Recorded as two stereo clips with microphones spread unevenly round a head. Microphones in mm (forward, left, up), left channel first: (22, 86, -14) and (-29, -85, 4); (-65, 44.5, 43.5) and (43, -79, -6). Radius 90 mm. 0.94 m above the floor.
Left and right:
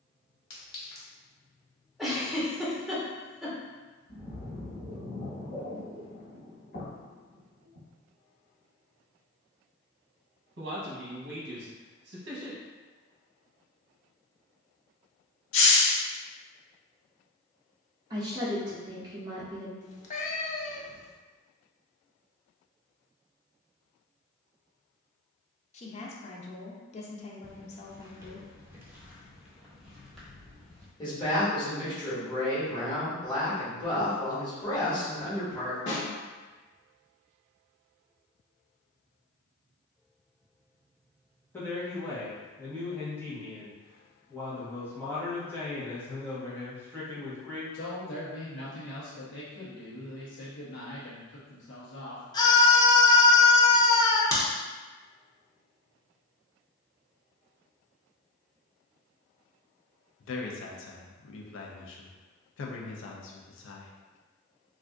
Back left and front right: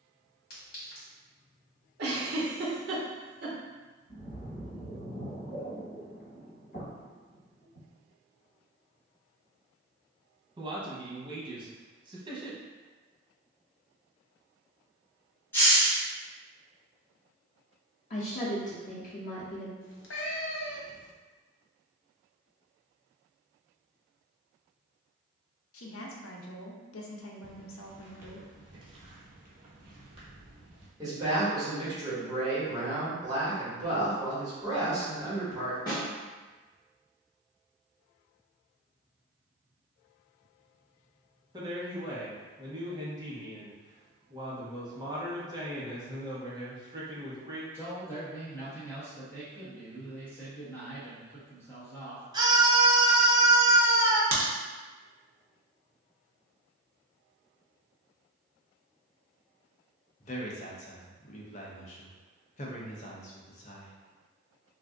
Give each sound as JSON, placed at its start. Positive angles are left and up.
{"t": 0.5, "sound": "a clink", "azimuth_deg": 95, "distance_m": 1.2}
{"t": 2.0, "sound": "a giggle", "azimuth_deg": -25, "distance_m": 0.6}
{"t": 4.1, "sound": "a splash", "azimuth_deg": 105, "distance_m": 1.1}
{"t": 10.6, "sound": "a man speaking", "azimuth_deg": -90, "distance_m": 0.9}
{"t": 15.5, "sound": "a hiss", "azimuth_deg": 60, "distance_m": 0.7}
{"t": 18.1, "sound": "a woman speaking", "azimuth_deg": 180, "distance_m": 0.6}
{"t": 19.8, "sound": "a cat meowing", "azimuth_deg": 125, "distance_m": 0.5}
{"t": 25.7, "sound": "a woman speaking", "azimuth_deg": 125, "distance_m": 0.6}
{"t": 27.4, "sound": "footsteps", "azimuth_deg": -160, "distance_m": 1.3}
{"t": 31.0, "sound": "a man speaking", "azimuth_deg": 10, "distance_m": 1.5}
{"t": 35.9, "sound": "a snare drum", "azimuth_deg": 85, "distance_m": 1.0}
{"t": 41.5, "sound": "a man speaking", "azimuth_deg": 0, "distance_m": 1.0}
{"t": 47.7, "sound": "a man speaking", "azimuth_deg": 50, "distance_m": 0.9}
{"t": 52.3, "sound": "a scream", "azimuth_deg": 10, "distance_m": 0.7}
{"t": 54.3, "sound": "a crack", "azimuth_deg": 0, "distance_m": 0.7}
{"t": 60.2, "sound": "a man speaking", "azimuth_deg": 75, "distance_m": 0.6}